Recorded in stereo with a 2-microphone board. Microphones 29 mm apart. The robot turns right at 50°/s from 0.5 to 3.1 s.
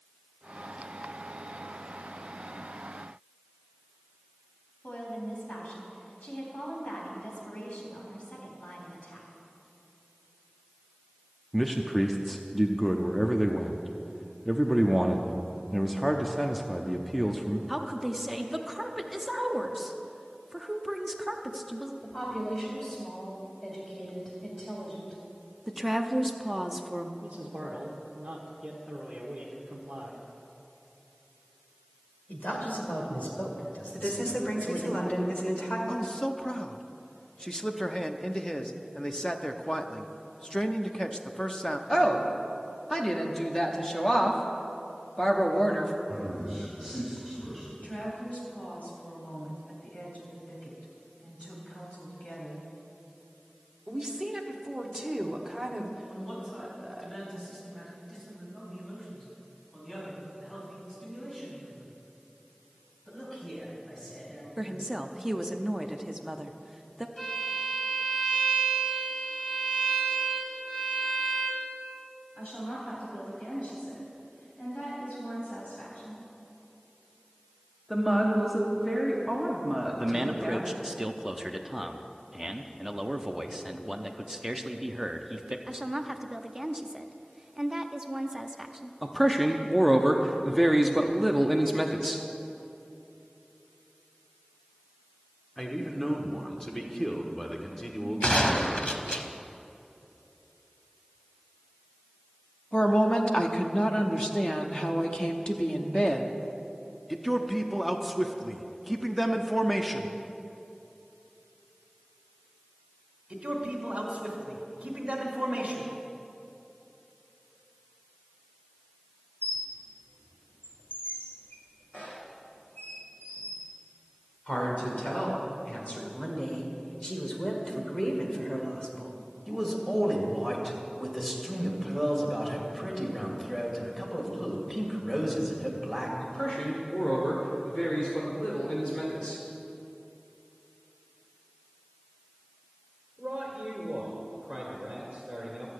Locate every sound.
4.8 s a woman speaking: 55° left (ahead or behind), 3.5 m
11.5 s a man speaking: 5° left (ahead or behind), 0.6 m
17.7 s a woman speaking: 10° right (ahead or behind), 0.8 m
22.0 s a woman speaking: 30° left (ahead or behind), 2 m
25.7 s a woman speaking: 15° right (ahead or behind), 0.6 m
27.2 s a man speaking: 50° right (ahead or behind), 1.2 m
32.3 s a man speaking: 70° left (ahead or behind), 2 m
33.9 s a woman speaking: 45° left (ahead or behind), 1.8 m
35.9 s a man speaking: 25° left (ahead or behind), 0.6 m
41.9 s a woman speaking: 20° left (ahead or behind), 1.1 m
46.1 s a man speaking: 15° left (ahead or behind), 3.5 m
47.7 s a woman speaking: 50° left (ahead or behind), 3.5 m
53.9 s a woman speaking: 25° right (ahead or behind), 1.1 m
56.1 s a man speaking: 20° left (ahead or behind), 5 m
63.1 s a man speaking: 30° left (ahead or behind), 4 m
64.6 s a woman speaking: 25° right (ahead or behind), 0.6 m
67.2 s a violin: 25° left (ahead or behind), 2 m
72.4 s a woman speaking: 50° left (ahead or behind), 3 m
77.9 s a woman speaking: centre (ahead or behind), 1.2 m
80.0 s a man speaking: 25° right (ahead or behind), 0.6 m
85.7 s a woman speaking: 20° right (ahead or behind), 0.6 m
89.0 s a man speaking: 5° right (ahead or behind), 0.6 m
95.6 s a man speaking: 20° left (ahead or behind), 1.3 m
98.2 s a gunshot: 40° left (ahead or behind), 0.8 m
102.7 s a woman speaking: 30° left (ahead or behind), 0.8 m
107.1 s a man speaking: centre (ahead or behind), 0.6 m
113.3 s a man speaking: 40° right (ahead or behind), 2 m
119.4 s a squeak: 80° left, 2.5 m
124.5 s a woman speaking: 45° left (ahead or behind), 2.5 m
126.1 s a woman speaking: 30° left (ahead or behind), 1.8 m
129.5 s a man speaking: 5° left (ahead or behind), 2 m
136.2 s a man speaking: 40° left (ahead or behind), 1.6 m
143.2 s a man speaking: 30° right (ahead or behind), 1.8 m